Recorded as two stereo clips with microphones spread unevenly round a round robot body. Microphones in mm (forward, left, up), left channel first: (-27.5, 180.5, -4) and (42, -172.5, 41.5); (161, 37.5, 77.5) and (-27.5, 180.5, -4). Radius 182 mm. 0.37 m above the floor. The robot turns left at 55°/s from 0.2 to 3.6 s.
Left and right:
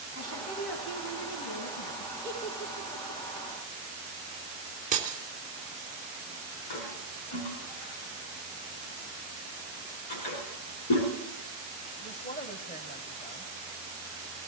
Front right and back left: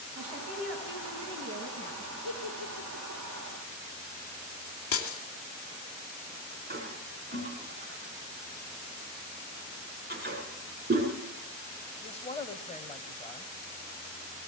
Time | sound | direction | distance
0.1 | a woman speaking | 145° right | 4.5 m
2.2 | a giggle | 175° right | 6 m
4.9 | breaking glass | 5° right | 2.5 m
6.7 | a toilet flushing | 100° left | 5 m
12.0 | a woman speaking | 35° left | 1.9 m